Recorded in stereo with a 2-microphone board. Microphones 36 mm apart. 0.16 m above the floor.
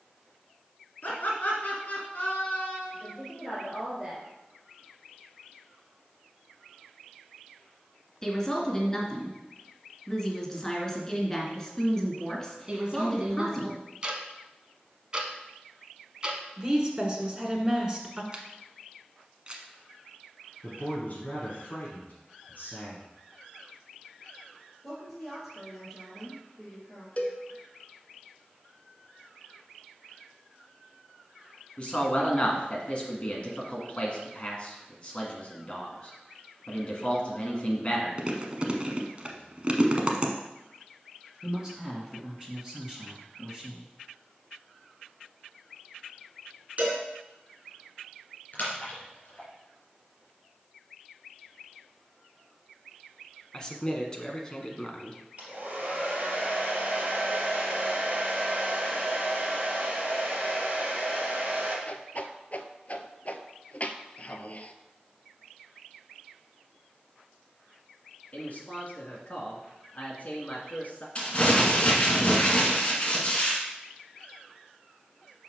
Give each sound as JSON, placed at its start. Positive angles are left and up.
{"t": 1.0, "sound": "laughter", "side_deg": 55, "distance_m": 2.5}
{"t": 2.9, "sound": "a woman speaking", "side_deg": -20, "distance_m": 3.0}
{"t": 8.2, "sound": "a woman speaking", "side_deg": 20, "distance_m": 2.0}
{"t": 12.7, "sound": "a woman speaking", "side_deg": -25, "distance_m": 1.5}
{"t": 14.0, "sound": "ticking", "side_deg": -25, "distance_m": 1.1}
{"t": 16.6, "sound": "a woman speaking", "side_deg": -25, "distance_m": 1.7}
{"t": 18.3, "sound": "a camera shutter", "side_deg": -25, "distance_m": 1.0}
{"t": 20.6, "sound": "a man speaking", "side_deg": 55, "distance_m": 3.5}
{"t": 24.8, "sound": "a woman speaking", "side_deg": 0, "distance_m": 3.5}
{"t": 27.2, "sound": "a cowbell", "side_deg": 50, "distance_m": 0.8}
{"t": 31.8, "sound": "a man speaking", "side_deg": 35, "distance_m": 1.7}
{"t": 38.2, "sound": "chewing", "side_deg": -30, "distance_m": 1.0}
{"t": 41.4, "sound": "a man speaking", "side_deg": -15, "distance_m": 1.5}
{"t": 46.8, "sound": "a cowbell", "side_deg": -40, "distance_m": 2.5}
{"t": 48.5, "sound": "a splash", "side_deg": 50, "distance_m": 3.0}
{"t": 53.5, "sound": "a man speaking", "side_deg": 20, "distance_m": 1.2}
{"t": 55.4, "sound": "a hair dryer", "side_deg": -45, "distance_m": 3.0}
{"t": 61.9, "sound": "a whoosh", "side_deg": 45, "distance_m": 0.5}
{"t": 68.3, "sound": "a man speaking", "side_deg": 45, "distance_m": 1.6}
{"t": 71.2, "sound": "crumpling", "side_deg": 35, "distance_m": 1.9}